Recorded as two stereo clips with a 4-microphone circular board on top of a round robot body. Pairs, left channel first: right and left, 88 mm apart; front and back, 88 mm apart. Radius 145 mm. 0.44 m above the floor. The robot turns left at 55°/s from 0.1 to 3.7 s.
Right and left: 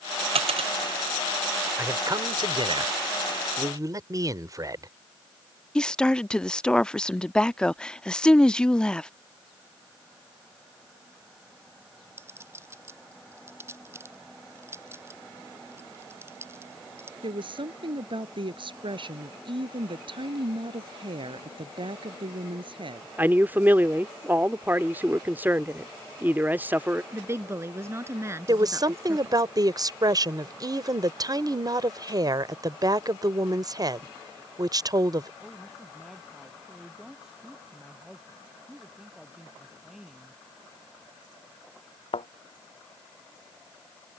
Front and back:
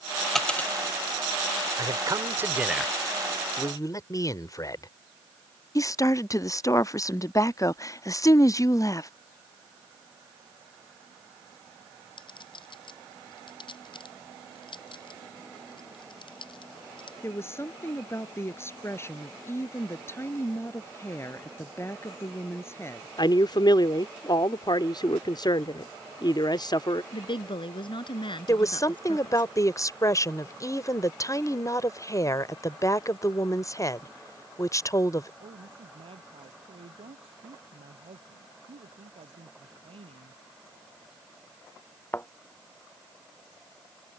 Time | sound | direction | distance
0.3 | a dropped coin | 85° left | ?
1.8 | a man speaking | 150° left | ?
5.8 | a woman speaking | 15° right | ?
12.2 | a clink | 30° left | ?
17.2 | a woman speaking | 60° left | ?
23.2 | a man speaking | 25° left | ?
27.1 | a woman speaking | 30° left | ?
28.5 | a woman speaking | 50° left | ?
35.4 | a woman speaking | 175° left | ?
42.1 | a thud | 70° right | ?